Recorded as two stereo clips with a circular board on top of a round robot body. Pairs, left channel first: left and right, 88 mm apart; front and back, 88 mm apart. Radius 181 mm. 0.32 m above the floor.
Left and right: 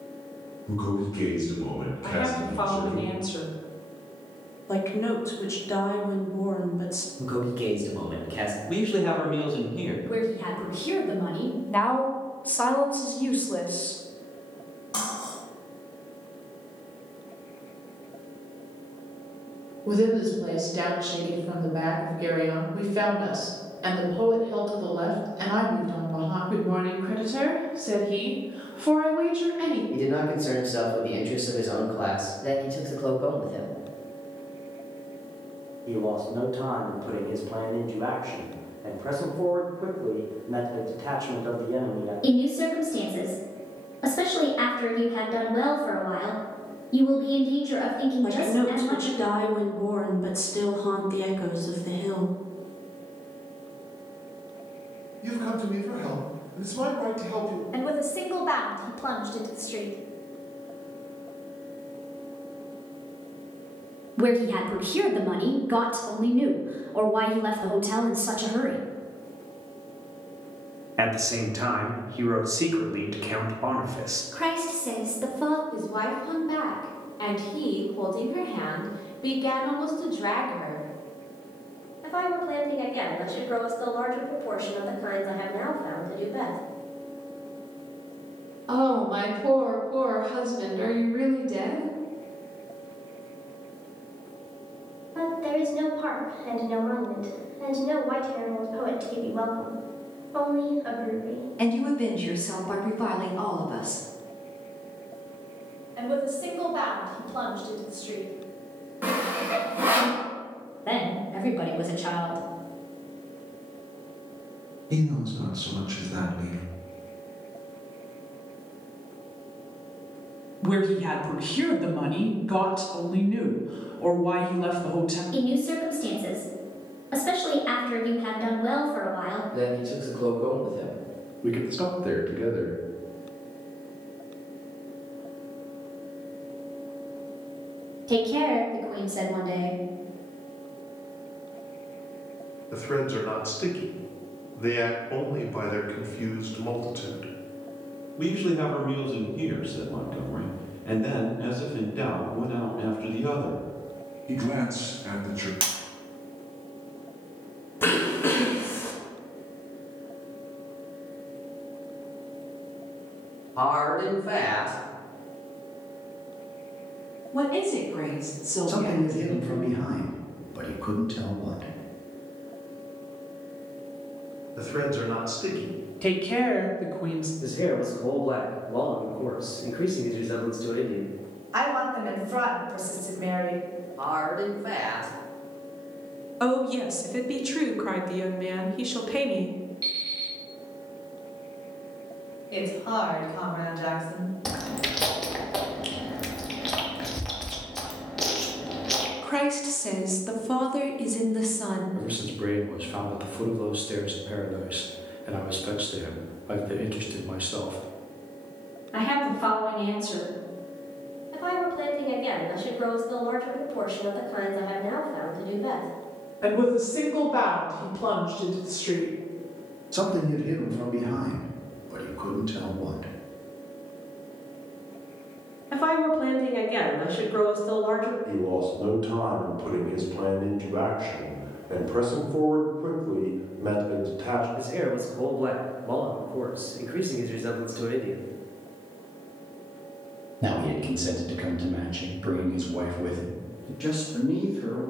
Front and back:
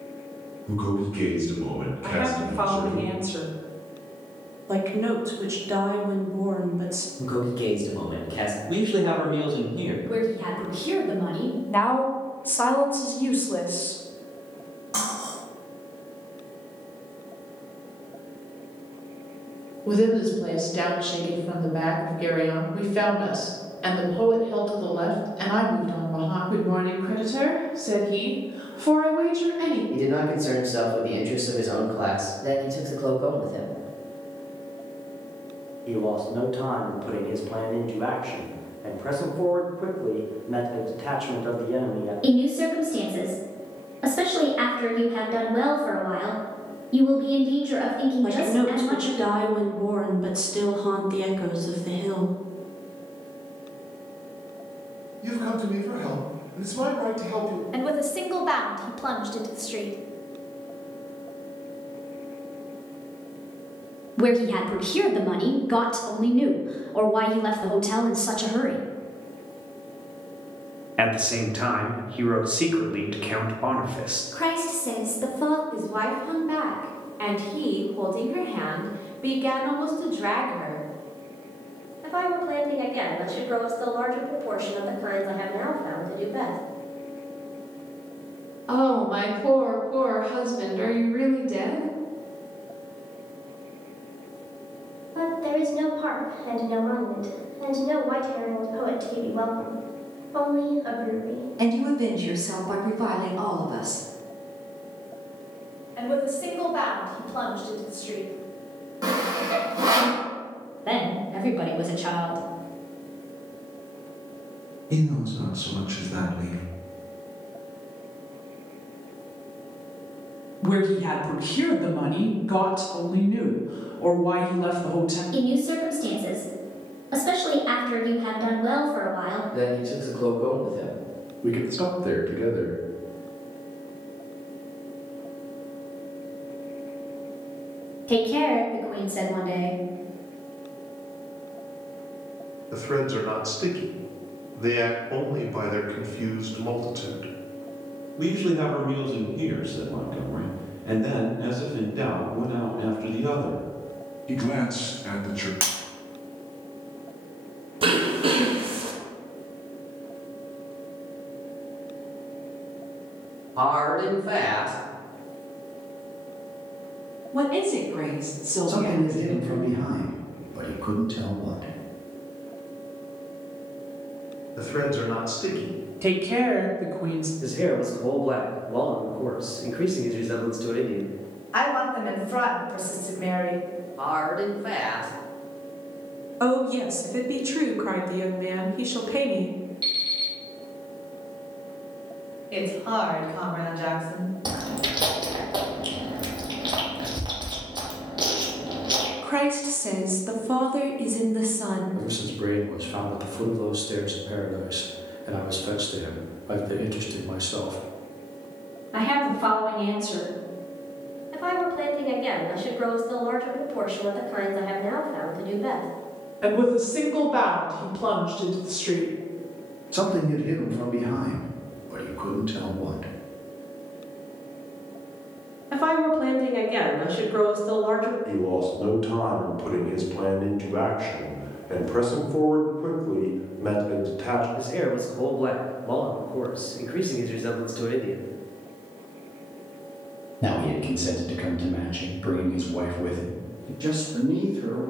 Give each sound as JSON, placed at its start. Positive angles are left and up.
{"t": 0.7, "sound": "a man speaking", "azimuth_deg": 125, "distance_m": 1.8}
{"t": 2.0, "sound": "a woman speaking", "azimuth_deg": 120, "distance_m": 1.5}
{"t": 4.7, "sound": "a woman speaking", "azimuth_deg": 135, "distance_m": 1.1}
{"t": 7.2, "sound": "a man speaking", "azimuth_deg": -45, "distance_m": 1.4}
{"t": 8.7, "sound": "a man speaking", "azimuth_deg": 165, "distance_m": 1.4}
{"t": 10.0, "sound": "a woman speaking", "azimuth_deg": 145, "distance_m": 1.9}
{"t": 11.7, "sound": "a woman speaking", "azimuth_deg": 40, "distance_m": 0.9}
{"t": 14.9, "sound": "cutlery clinking", "azimuth_deg": 130, "distance_m": 1.8}
{"t": 19.9, "sound": "a woman speaking", "azimuth_deg": -75, "distance_m": 1.9}
{"t": 26.5, "sound": "a woman speaking", "azimuth_deg": -160, "distance_m": 1.0}
{"t": 29.9, "sound": "a man speaking", "azimuth_deg": 145, "distance_m": 1.6}
{"t": 32.4, "sound": "a man speaking", "azimuth_deg": 160, "distance_m": 1.2}
{"t": 35.9, "sound": "a man speaking", "azimuth_deg": -100, "distance_m": 1.1}
{"t": 42.2, "sound": "a woman speaking", "azimuth_deg": 110, "distance_m": 1.1}
{"t": 48.2, "sound": "a woman speaking", "azimuth_deg": 110, "distance_m": 1.0}
{"t": 55.2, "sound": "a man speaking", "azimuth_deg": -135, "distance_m": 1.5}
{"t": 57.7, "sound": "a woman speaking", "azimuth_deg": 90, "distance_m": 0.9}
{"t": 64.2, "sound": "a woman speaking", "azimuth_deg": -65, "distance_m": 1.0}
{"t": 71.0, "sound": "a man speaking", "azimuth_deg": -110, "distance_m": 1.0}
{"t": 74.3, "sound": "a woman speaking", "azimuth_deg": -25, "distance_m": 0.9}
{"t": 75.7, "sound": "a woman speaking", "azimuth_deg": 115, "distance_m": 1.3}
{"t": 82.0, "sound": "a woman speaking", "azimuth_deg": 135, "distance_m": 1.7}
{"t": 88.7, "sound": "a woman speaking", "azimuth_deg": -105, "distance_m": 1.6}
{"t": 95.2, "sound": "a woman speaking", "azimuth_deg": -165, "distance_m": 1.8}
{"t": 101.6, "sound": "a woman speaking", "azimuth_deg": 160, "distance_m": 1.4}
{"t": 106.0, "sound": "a woman speaking", "azimuth_deg": -65, "distance_m": 1.8}
{"t": 109.0, "sound": "sawing", "azimuth_deg": -150, "distance_m": 1.1}
{"t": 110.8, "sound": "a woman speaking", "azimuth_deg": 130, "distance_m": 1.3}
{"t": 114.9, "sound": "a man speaking", "azimuth_deg": -130, "distance_m": 1.5}
{"t": 120.6, "sound": "a woman speaking", "azimuth_deg": 5, "distance_m": 1.2}
{"t": 125.3, "sound": "a woman speaking", "azimuth_deg": 160, "distance_m": 1.4}
{"t": 129.5, "sound": "a man speaking", "azimuth_deg": -85, "distance_m": 1.2}
{"t": 131.4, "sound": "a man speaking", "azimuth_deg": -150, "distance_m": 1.4}
{"t": 138.1, "sound": "a woman speaking", "azimuth_deg": -65, "distance_m": 1.2}
{"t": 142.7, "sound": "a man speaking", "azimuth_deg": 145, "distance_m": 1.3}
{"t": 148.2, "sound": "a man speaking", "azimuth_deg": 150, "distance_m": 1.6}
{"t": 154.3, "sound": "a man speaking", "azimuth_deg": -80, "distance_m": 0.9}
{"t": 155.6, "sound": "breaking glass", "azimuth_deg": -115, "distance_m": 1.3}
{"t": 157.8, "sound": "throat clearing", "azimuth_deg": 160, "distance_m": 0.5}
{"t": 163.6, "sound": "a woman speaking", "azimuth_deg": 150, "distance_m": 1.8}
{"t": 167.3, "sound": "a woman speaking", "azimuth_deg": 125, "distance_m": 1.5}
{"t": 168.7, "sound": "a man speaking", "azimuth_deg": 175, "distance_m": 1.2}
{"t": 174.6, "sound": "a man speaking", "azimuth_deg": -55, "distance_m": 1.9}
{"t": 176.0, "sound": "a woman speaking", "azimuth_deg": 155, "distance_m": 1.2}
{"t": 177.4, "sound": "a man speaking", "azimuth_deg": 100, "distance_m": 1.0}
{"t": 181.5, "sound": "a woman speaking", "azimuth_deg": -65, "distance_m": 1.9}
{"t": 184.0, "sound": "a woman speaking", "azimuth_deg": -105, "distance_m": 1.3}
{"t": 186.4, "sound": "a woman speaking", "azimuth_deg": -170, "distance_m": 0.9}
{"t": 189.8, "sound": "an alarm clock", "azimuth_deg": -140, "distance_m": 1.0}
{"t": 192.5, "sound": "a woman speaking", "azimuth_deg": 110, "distance_m": 1.9}
{"t": 194.4, "sound": "chewing", "azimuth_deg": 175, "distance_m": 1.0}
{"t": 199.2, "sound": "a woman speaking", "azimuth_deg": 170, "distance_m": 1.0}
{"t": 201.9, "sound": "a man speaking", "azimuth_deg": -160, "distance_m": 1.0}
{"t": 208.9, "sound": "a woman speaking", "azimuth_deg": 160, "distance_m": 1.9}
{"t": 211.3, "sound": "a woman speaking", "azimuth_deg": 100, "distance_m": 2.0}
{"t": 216.4, "sound": "a woman speaking", "azimuth_deg": 100, "distance_m": 1.2}
{"t": 219.9, "sound": "a man speaking", "azimuth_deg": -115, "distance_m": 1.5}
{"t": 225.7, "sound": "a woman speaking", "azimuth_deg": 135, "distance_m": 1.4}
{"t": 228.2, "sound": "a man speaking", "azimuth_deg": -90, "distance_m": 1.6}
{"t": 234.6, "sound": "a man speaking", "azimuth_deg": -55, "distance_m": 1.0}
{"t": 240.4, "sound": "a man speaking", "azimuth_deg": -70, "distance_m": 2.0}
{"t": 243.8, "sound": "a man speaking", "azimuth_deg": 180, "distance_m": 1.1}